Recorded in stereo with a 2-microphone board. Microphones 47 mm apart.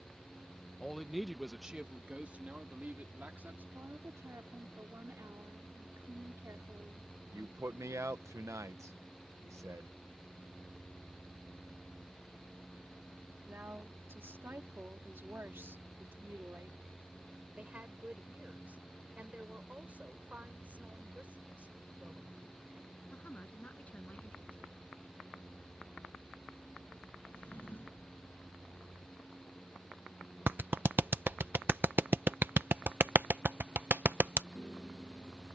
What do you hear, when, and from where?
0.8 s a man speaking: 10° left (ahead or behind); by 3.6 s 40° right (ahead or behind)
3.7 s a woman speaking: 80° right
7.3 s a man speaking: 80° right
13.5 s a woman speaking: 50° right (ahead or behind)
17.6 s a woman speaking: 30° right (ahead or behind)
23.1 s a woman speaking: 30° left (ahead or behind)
27.3 s a drawer: 40° left (ahead or behind)
30.5 s a clap: 45° right (ahead or behind)
34.5 s a piano: 30° right (ahead or behind)